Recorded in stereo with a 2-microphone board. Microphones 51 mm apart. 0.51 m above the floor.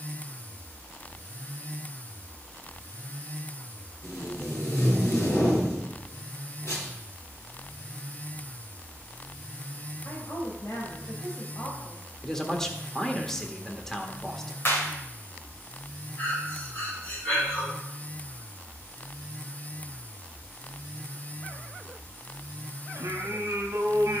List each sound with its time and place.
4.0 s tape being pulled: 55° left (ahead or behind), 4.5 m
10.1 s a woman speaking: 50° left (ahead or behind), 2.5 m
12.2 s a man speaking: 10° left (ahead or behind), 1.5 m
14.7 s a clap: 45° left (ahead or behind), 2.5 m
16.2 s breathing: 30° left (ahead or behind), 4 m
22.9 s singing: 65° right (ahead or behind), 1.2 m